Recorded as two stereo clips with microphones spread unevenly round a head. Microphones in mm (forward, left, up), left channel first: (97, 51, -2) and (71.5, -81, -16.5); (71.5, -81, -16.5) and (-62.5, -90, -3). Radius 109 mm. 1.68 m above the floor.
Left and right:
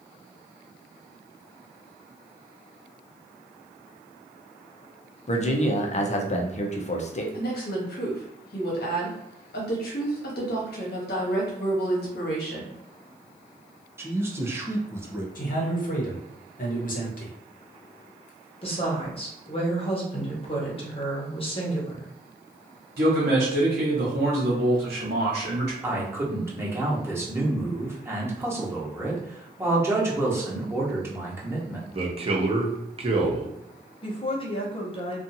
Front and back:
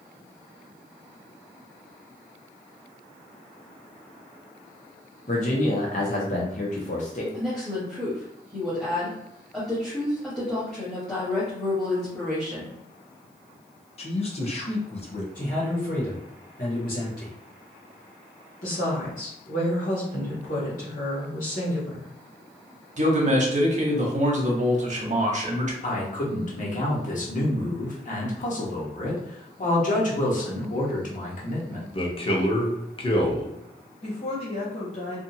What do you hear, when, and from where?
5.3 s a man speaking: 50° left, 0.7 m
7.3 s a woman speaking: 90° left, 0.9 m
14.0 s a man speaking: 25° right, 0.8 m
15.3 s a man speaking: 60° left, 1.0 m
18.6 s a woman speaking: 40° left, 1.1 m
23.0 s a man speaking: 140° right, 1.0 m
25.8 s a man speaking: 25° right, 1.2 m
31.9 s a man speaking: 50° right, 1.0 m
34.0 s a woman speaking: 50° left, 0.8 m